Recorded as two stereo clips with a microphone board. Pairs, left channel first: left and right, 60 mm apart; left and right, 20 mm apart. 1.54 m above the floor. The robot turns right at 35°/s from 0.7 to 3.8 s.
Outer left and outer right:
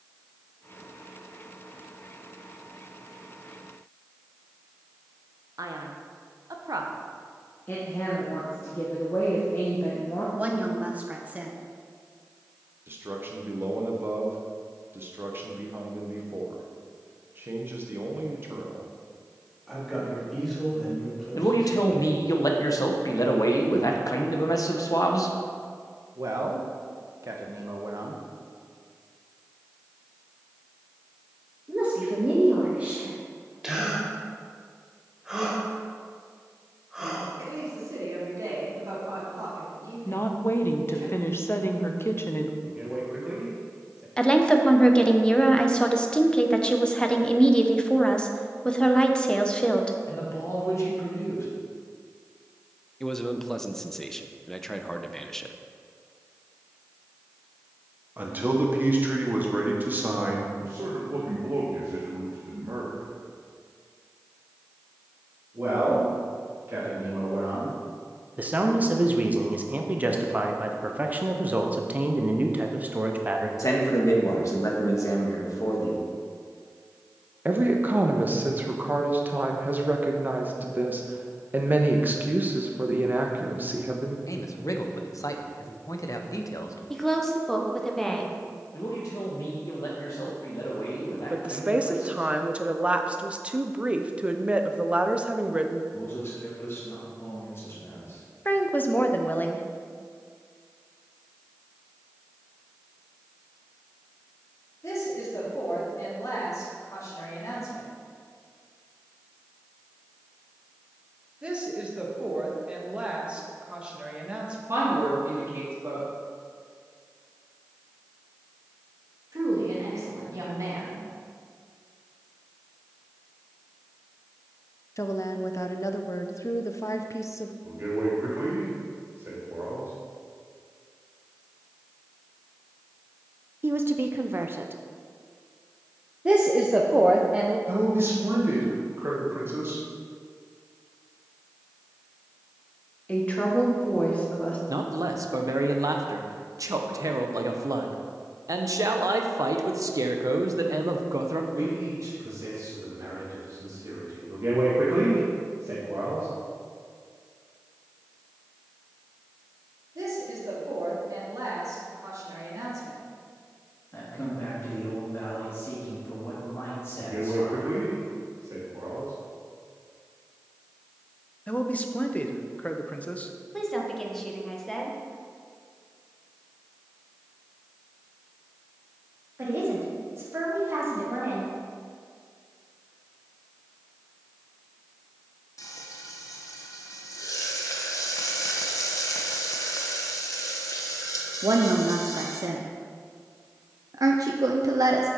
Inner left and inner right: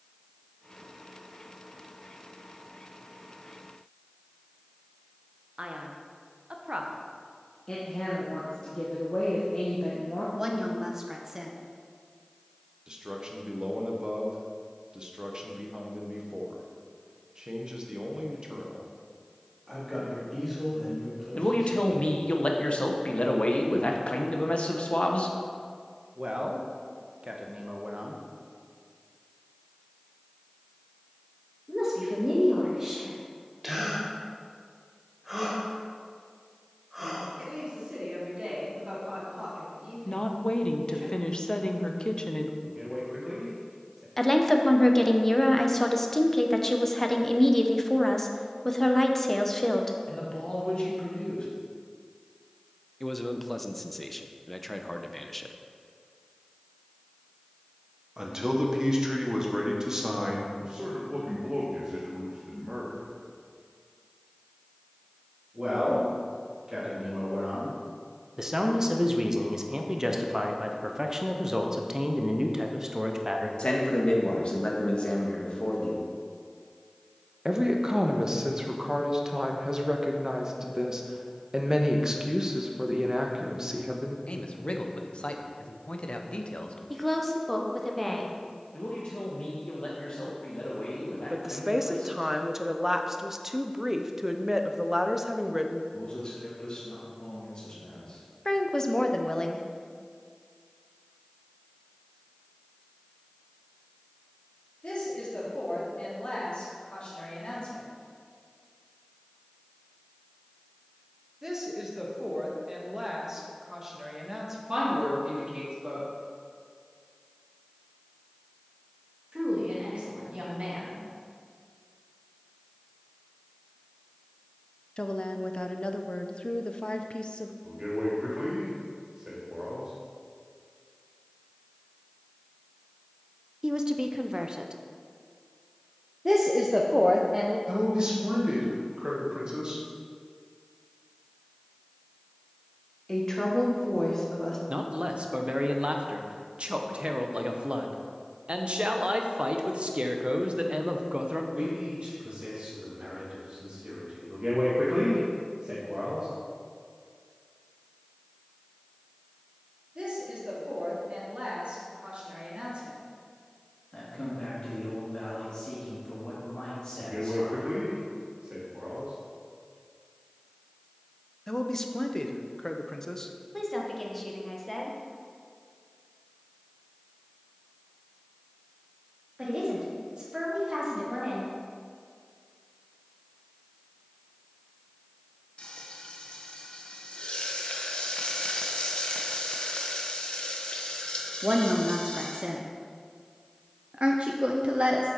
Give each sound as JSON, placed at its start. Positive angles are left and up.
{"t": 5.6, "sound": "a man speaking", "side_deg": -85, "distance_m": 1.0}
{"t": 7.7, "sound": "a woman speaking", "side_deg": 45, "distance_m": 1.2}
{"t": 10.3, "sound": "a woman speaking", "side_deg": -25, "distance_m": 1.1}
{"t": 12.9, "sound": "a man speaking", "side_deg": -40, "distance_m": 1.2}
{"t": 19.7, "sound": "a man speaking", "side_deg": 0, "distance_m": 3.0}
{"t": 21.4, "sound": "a man speaking", "side_deg": 80, "distance_m": 1.0}
{"t": 26.1, "sound": "a man speaking", "side_deg": -65, "distance_m": 1.0}
{"t": 31.7, "sound": "a woman speaking", "side_deg": -25, "distance_m": 2.0}
{"t": 33.6, "sound": "a gasp", "side_deg": -10, "distance_m": 1.6}
{"t": 37.4, "sound": "a woman speaking", "side_deg": -80, "distance_m": 3.0}
{"t": 40.0, "sound": "a woman speaking", "side_deg": 45, "distance_m": 0.7}
{"t": 42.6, "sound": "a man speaking", "side_deg": -10, "distance_m": 1.8}
{"t": 44.2, "sound": "a woman speaking", "side_deg": 15, "distance_m": 0.8}
{"t": 50.1, "sound": "a man speaking", "side_deg": 55, "distance_m": 1.6}
{"t": 53.0, "sound": "a man speaking", "side_deg": 5, "distance_m": 0.6}
{"t": 58.2, "sound": "a man speaking", "side_deg": -35, "distance_m": 1.3}
{"t": 60.6, "sound": "a man speaking", "side_deg": -70, "distance_m": 1.3}
{"t": 65.5, "sound": "a man speaking", "side_deg": -45, "distance_m": 3.5}
{"t": 68.4, "sound": "a man speaking", "side_deg": -30, "distance_m": 0.9}
{"t": 73.6, "sound": "a man speaking", "side_deg": 65, "distance_m": 1.6}
{"t": 77.5, "sound": "a woman speaking", "side_deg": -35, "distance_m": 1.0}
{"t": 84.3, "sound": "a man speaking", "side_deg": 70, "distance_m": 0.8}
{"t": 86.9, "sound": "a woman speaking", "side_deg": 5, "distance_m": 1.1}
{"t": 88.7, "sound": "a man speaking", "side_deg": 65, "distance_m": 1.1}
{"t": 91.3, "sound": "a woman speaking", "side_deg": -20, "distance_m": 0.6}
{"t": 95.9, "sound": "a man speaking", "side_deg": 45, "distance_m": 2.5}
{"t": 98.5, "sound": "a woman speaking", "side_deg": 35, "distance_m": 0.8}
{"t": 104.8, "sound": "a woman speaking", "side_deg": 65, "distance_m": 3.0}
{"t": 111.4, "sound": "a woman speaking", "side_deg": -20, "distance_m": 1.6}
{"t": 114.7, "sound": "a woman speaking", "side_deg": -55, "distance_m": 2.5}
{"t": 119.3, "sound": "a woman speaking", "side_deg": -75, "distance_m": 3.0}
{"t": 125.0, "sound": "a woman speaking", "side_deg": 60, "distance_m": 0.6}
{"t": 127.6, "sound": "a man speaking", "side_deg": -45, "distance_m": 2.5}
{"t": 133.6, "sound": "a woman speaking", "side_deg": -40, "distance_m": 0.5}
{"t": 136.2, "sound": "a woman speaking", "side_deg": -20, "distance_m": 0.7}
{"t": 137.7, "sound": "a man speaking", "side_deg": -45, "distance_m": 1.8}
{"t": 143.1, "sound": "a woman speaking", "side_deg": 25, "distance_m": 1.6}
{"t": 144.7, "sound": "a man speaking", "side_deg": -70, "distance_m": 0.9}
{"t": 151.5, "sound": "a man speaking", "side_deg": -75, "distance_m": 3.0}
{"t": 154.3, "sound": "a man speaking", "side_deg": -50, "distance_m": 1.6}
{"t": 159.9, "sound": "a woman speaking", "side_deg": -75, "distance_m": 2.5}
{"t": 163.9, "sound": "a man speaking", "side_deg": 50, "distance_m": 2.5}
{"t": 167.0, "sound": "a man speaking", "side_deg": -70, "distance_m": 3.0}
{"t": 171.5, "sound": "a man speaking", "side_deg": 25, "distance_m": 0.7}
{"t": 173.5, "sound": "a woman speaking", "side_deg": 5, "distance_m": 1.3}
{"t": 179.4, "sound": "a woman speaking", "side_deg": -45, "distance_m": 2.5}
{"t": 185.6, "sound": "frying", "side_deg": 70, "distance_m": 1.0}
{"t": 191.4, "sound": "a woman speaking", "side_deg": -80, "distance_m": 0.6}